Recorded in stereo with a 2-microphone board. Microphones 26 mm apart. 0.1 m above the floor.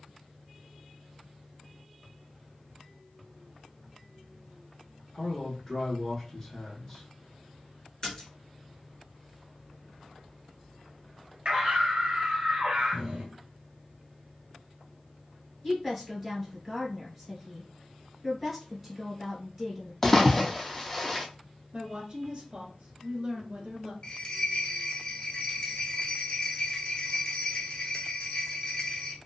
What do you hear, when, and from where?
5.1 s a man speaking: 20° left (ahead or behind), 1.1 m
8.0 s a splash: 30° left (ahead or behind), 1.7 m
11.4 s a scream: 45° right (ahead or behind), 1.5 m
15.6 s a woman speaking: 10° left (ahead or behind), 1.6 m
20.0 s a splash: 15° left (ahead or behind), 0.6 m
21.7 s a woman speaking: 25° right (ahead or behind), 1.1 m
24.0 s a bell: 40° left (ahead or behind), 0.7 m